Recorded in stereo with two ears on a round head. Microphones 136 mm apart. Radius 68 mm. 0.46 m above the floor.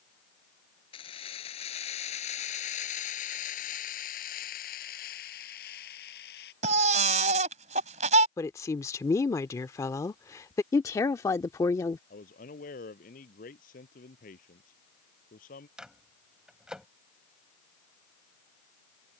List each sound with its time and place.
0.9 s keys jangling: 35° left (ahead or behind); by 6.5 s 75° left (ahead or behind)
6.6 s a baby crying: 50° right (ahead or behind)
8.4 s a woman speaking: 20° left (ahead or behind)
10.7 s a woman speaking: 20° left (ahead or behind)
12.1 s a man speaking: 60° left (ahead or behind)
15.8 s a microwave: 5° right (ahead or behind)